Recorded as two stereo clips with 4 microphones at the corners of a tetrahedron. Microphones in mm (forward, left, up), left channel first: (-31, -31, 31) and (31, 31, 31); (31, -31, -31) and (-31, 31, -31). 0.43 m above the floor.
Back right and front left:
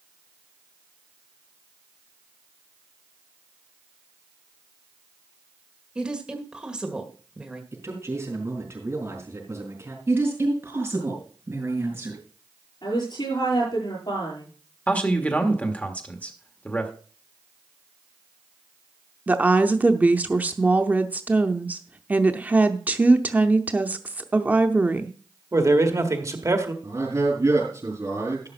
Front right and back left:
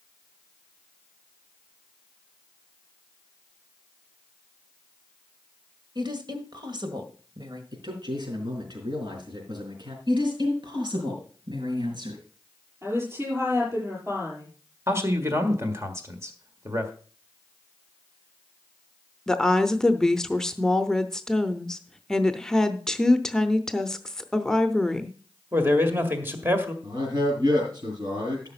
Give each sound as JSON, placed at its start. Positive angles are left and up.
{"t": 6.0, "sound": "a woman speaking", "azimuth_deg": 125, "distance_m": 1.7}
{"t": 7.7, "sound": "a man speaking", "azimuth_deg": 100, "distance_m": 4.5}
{"t": 10.1, "sound": "a woman speaking", "azimuth_deg": 105, "distance_m": 5.5}
{"t": 12.8, "sound": "a woman speaking", "azimuth_deg": -165, "distance_m": 7.5}
{"t": 14.9, "sound": "a man speaking", "azimuth_deg": 165, "distance_m": 1.6}
{"t": 19.3, "sound": "a woman speaking", "azimuth_deg": 25, "distance_m": 0.7}
{"t": 25.5, "sound": "a man speaking", "azimuth_deg": 80, "distance_m": 1.7}
{"t": 26.8, "sound": "a man speaking", "azimuth_deg": 90, "distance_m": 5.5}